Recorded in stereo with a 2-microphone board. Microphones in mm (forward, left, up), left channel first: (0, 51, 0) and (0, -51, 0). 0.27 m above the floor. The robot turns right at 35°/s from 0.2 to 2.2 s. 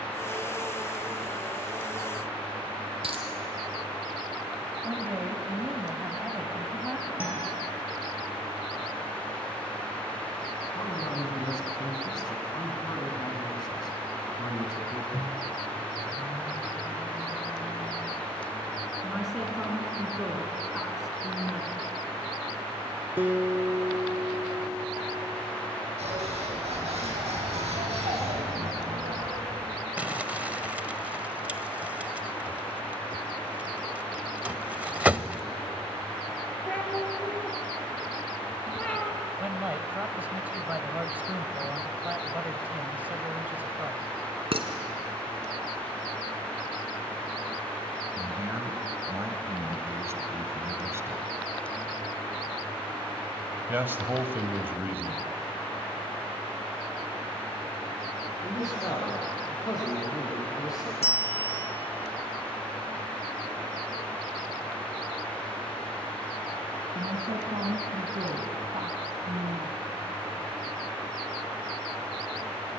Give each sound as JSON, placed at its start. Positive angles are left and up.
{"t": 3.0, "sound": "a dropped coin", "side_deg": -65, "distance_m": 2.0}
{"t": 4.8, "sound": "a woman speaking", "side_deg": -20, "distance_m": 2.0}
{"t": 7.2, "sound": "a guitar", "side_deg": -15, "distance_m": 6.0}
{"t": 10.8, "sound": "a man speaking", "side_deg": 45, "distance_m": 2.5}
{"t": 15.1, "sound": "a microwave", "side_deg": 30, "distance_m": 1.3}
{"t": 19.0, "sound": "a woman speaking", "side_deg": 0, "distance_m": 3.5}
{"t": 23.2, "sound": "a guitar", "side_deg": -20, "distance_m": 0.8}
{"t": 26.0, "sound": "a bird", "side_deg": -85, "distance_m": 5.5}
{"t": 30.0, "sound": "crumpling", "side_deg": -15, "distance_m": 0.7}
{"t": 36.7, "sound": "a cat meowing", "side_deg": 15, "distance_m": 3.0}
{"t": 39.4, "sound": "a man speaking", "side_deg": -15, "distance_m": 1.1}
{"t": 44.5, "sound": "dishes clattering", "side_deg": -60, "distance_m": 2.0}
{"t": 48.2, "sound": "a man speaking", "side_deg": -25, "distance_m": 1.4}
{"t": 53.7, "sound": "a man speaking", "side_deg": -20, "distance_m": 1.2}
{"t": 58.4, "sound": "a man speaking", "side_deg": 35, "distance_m": 8.0}
{"t": 61.0, "sound": "a bell", "side_deg": 80, "distance_m": 2.5}
{"t": 67.0, "sound": "a woman speaking", "side_deg": -55, "distance_m": 1.9}